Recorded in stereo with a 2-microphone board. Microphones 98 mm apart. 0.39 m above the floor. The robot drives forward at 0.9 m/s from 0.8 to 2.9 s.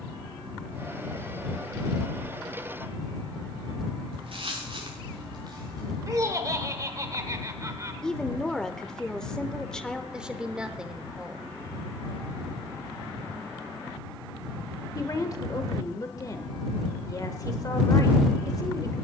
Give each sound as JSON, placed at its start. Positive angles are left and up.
{"t": 4.1, "sound": "footsteps", "side_deg": -70, "distance_m": 3.5}
{"t": 6.1, "sound": "laughter", "side_deg": -35, "distance_m": 1.3}
{"t": 8.0, "sound": "a woman speaking", "side_deg": 10, "distance_m": 0.8}
{"t": 10.1, "sound": "a woman speaking", "side_deg": -10, "distance_m": 0.8}
{"t": 14.9, "sound": "a woman speaking", "side_deg": 40, "distance_m": 1.0}